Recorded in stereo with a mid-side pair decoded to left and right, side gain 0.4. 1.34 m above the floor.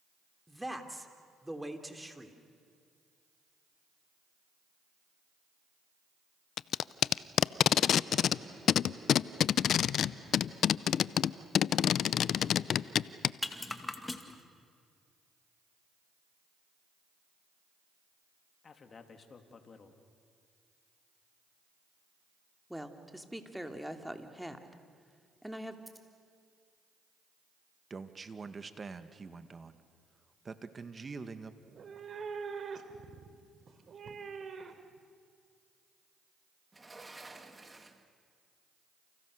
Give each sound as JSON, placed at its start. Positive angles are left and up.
{"t": 0.5, "sound": "a man speaking", "azimuth_deg": -5, "distance_m": 3.5}
{"t": 6.6, "sound": "tape being pulled", "azimuth_deg": 70, "distance_m": 0.5}
{"t": 13.4, "sound": "a rattle", "azimuth_deg": 20, "distance_m": 2.5}
{"t": 18.6, "sound": "a man speaking", "azimuth_deg": 45, "distance_m": 3.0}
{"t": 22.7, "sound": "a woman speaking", "azimuth_deg": 0, "distance_m": 2.5}
{"t": 25.9, "sound": "scissors", "azimuth_deg": 0, "distance_m": 3.5}
{"t": 27.9, "sound": "a man speaking", "azimuth_deg": -30, "distance_m": 1.9}
{"t": 31.6, "sound": "a cat meowing", "azimuth_deg": -50, "distance_m": 2.5}
{"t": 36.7, "sound": "a sliding door", "azimuth_deg": -20, "distance_m": 2.5}